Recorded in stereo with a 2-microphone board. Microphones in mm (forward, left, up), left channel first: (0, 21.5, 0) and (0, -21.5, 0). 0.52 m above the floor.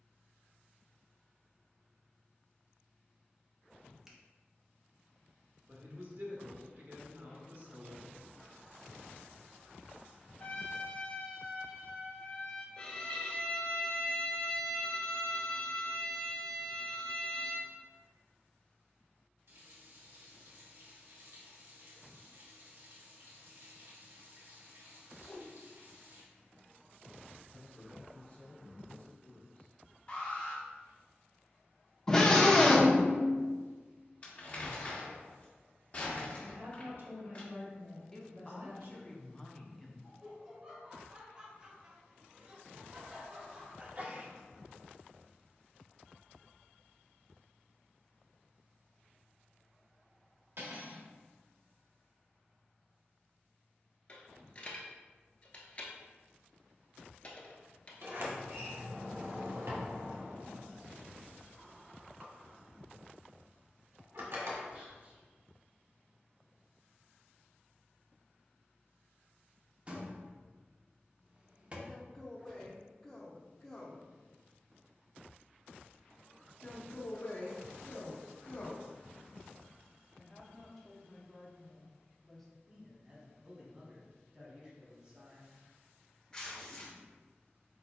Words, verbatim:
But it was difficult to get him out of the snow. Show my partner. If basta. I carry mine in... Go away. Go. Go. Don't go away. Go. Go. I have not told my partner. Basta. Eden has a holy mother. Darishka will sigh.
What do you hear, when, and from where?
4.1 s a finger snap: 10° right (ahead or behind), 0.9 m
5.7 s a man speaking: 55° right (ahead or behind), 1.0 m
10.4 s a trumpet: 35° left (ahead or behind), 1.2 m
12.8 s a violin: 30° left (ahead or behind), 0.9 m
19.5 s a running tap: 65° right (ahead or behind), 1.6 m
25.2 s a whoosh: 40° left (ahead or behind), 0.9 m
27.4 s a man speaking: 45° left (ahead or behind), 1.7 m
30.1 s an alarm: 30° left (ahead or behind), 1.3 m
32.1 s a scream: 15° left (ahead or behind), 0.7 m
34.2 s crumpling: 35° left (ahead or behind), 1.4 m
36.4 s a woman speaking: 70° right (ahead or behind), 1.9 m
38.1 s a woman speaking: 10° left (ahead or behind), 0.7 m
40.0 s laughter: 20° right (ahead or behind), 0.8 m
43.8 s a sneeze: 35° right (ahead or behind), 0.7 m
50.6 s cutlery clinking: 70° right (ahead or behind), 1.0 m
54.1 s a dropped coin: 35° left (ahead or behind), 0.9 m
58.0 s a sliding door: 80° right, 1.1 m
64.7 s whispering: 40° right (ahead or behind), 1.8 m
69.9 s a door slam: 30° right (ahead or behind), 0.7 m
71.9 s a man speaking: 20° left (ahead or behind), 0.8 m
76.6 s a man speaking: 55° left (ahead or behind), 1.1 m
80.1 s a woman speaking: 10° left (ahead or behind), 0.8 m
82.7 s a man speaking: 25° right (ahead or behind), 1.3 m
86.3 s tearing paper: 20° left (ahead or behind), 1.1 m